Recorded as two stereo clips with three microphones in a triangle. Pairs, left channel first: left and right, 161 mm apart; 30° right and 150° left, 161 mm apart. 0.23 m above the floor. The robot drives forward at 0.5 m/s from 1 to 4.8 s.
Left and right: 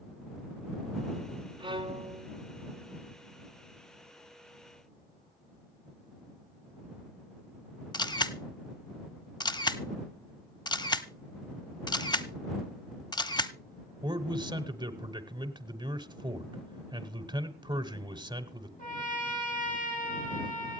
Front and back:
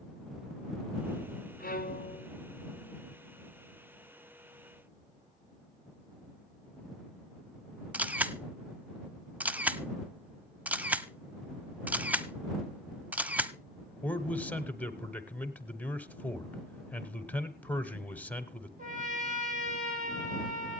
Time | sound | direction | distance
1.6 | a violin | 35° right | 1.4 m
7.9 | a camera shutter | 85° left | 0.7 m
14.0 | a man speaking | 100° right | 1.1 m
18.8 | a trumpet | 120° left | 4.5 m